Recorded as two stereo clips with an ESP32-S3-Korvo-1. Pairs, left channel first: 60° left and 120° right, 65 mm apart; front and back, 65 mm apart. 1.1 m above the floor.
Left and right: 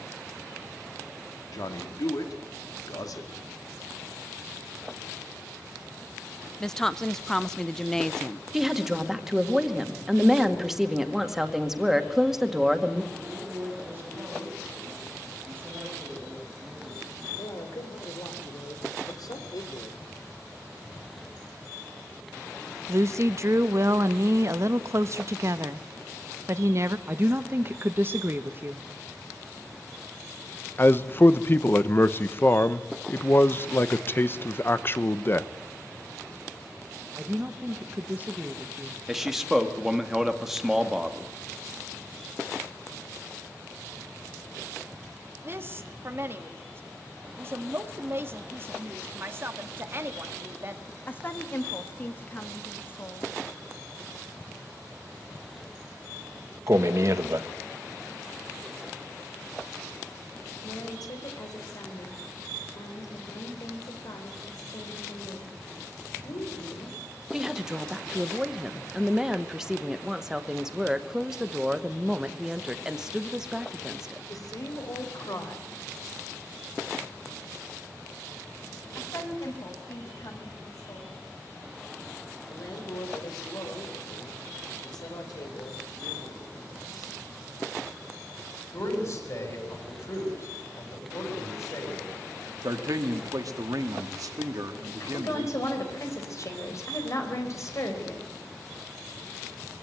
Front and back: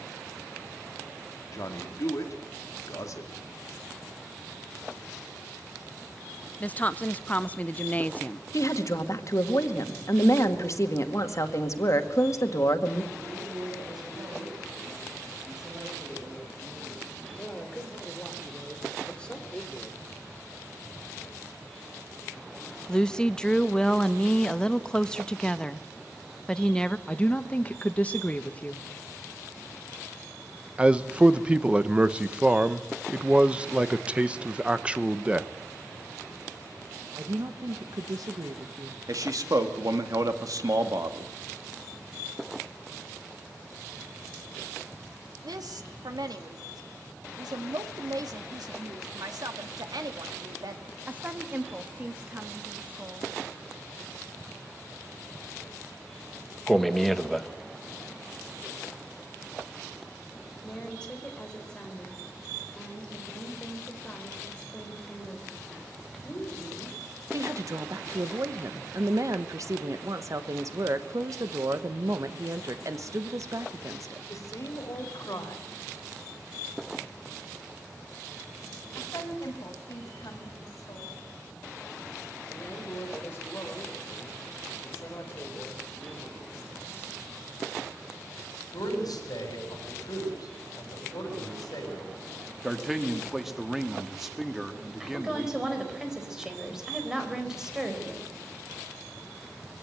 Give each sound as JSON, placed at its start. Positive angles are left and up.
{"t": 1.5, "sound": "a man speaking", "azimuth_deg": 35, "distance_m": 2.5}
{"t": 6.6, "sound": "a woman speaking", "azimuth_deg": -10, "distance_m": 0.6}
{"t": 8.5, "sound": "a woman speaking", "azimuth_deg": -35, "distance_m": 1.9}
{"t": 13.1, "sound": "a woman speaking", "azimuth_deg": 180, "distance_m": 7.5}
{"t": 17.4, "sound": "a man speaking", "azimuth_deg": 75, "distance_m": 3.0}
{"t": 22.9, "sound": "a woman speaking", "azimuth_deg": -75, "distance_m": 0.9}
{"t": 27.1, "sound": "a woman speaking", "azimuth_deg": -70, "distance_m": 1.0}
{"t": 30.8, "sound": "a man speaking", "azimuth_deg": 110, "distance_m": 0.9}
{"t": 37.1, "sound": "a woman speaking", "azimuth_deg": 180, "distance_m": 1.2}
{"t": 39.1, "sound": "a man speaking", "azimuth_deg": 155, "distance_m": 2.0}
{"t": 45.4, "sound": "a woman speaking", "azimuth_deg": -175, "distance_m": 2.0}
{"t": 51.1, "sound": "a woman speaking", "azimuth_deg": 120, "distance_m": 1.9}
{"t": 56.7, "sound": "a man speaking", "azimuth_deg": -85, "distance_m": 1.4}
{"t": 60.6, "sound": "a woman speaking", "azimuth_deg": 80, "distance_m": 5.0}
{"t": 67.3, "sound": "a woman speaking", "azimuth_deg": 160, "distance_m": 1.2}
{"t": 74.3, "sound": "a woman speaking", "azimuth_deg": 35, "distance_m": 4.0}
{"t": 79.0, "sound": "a woman speaking", "azimuth_deg": 30, "distance_m": 6.5}
{"t": 82.5, "sound": "a woman speaking", "azimuth_deg": 55, "distance_m": 4.5}
{"t": 88.7, "sound": "a man speaking", "azimuth_deg": 25, "distance_m": 7.5}
{"t": 92.6, "sound": "a man speaking", "azimuth_deg": -95, "distance_m": 1.6}
{"t": 95.0, "sound": "a woman speaking", "azimuth_deg": 100, "distance_m": 4.0}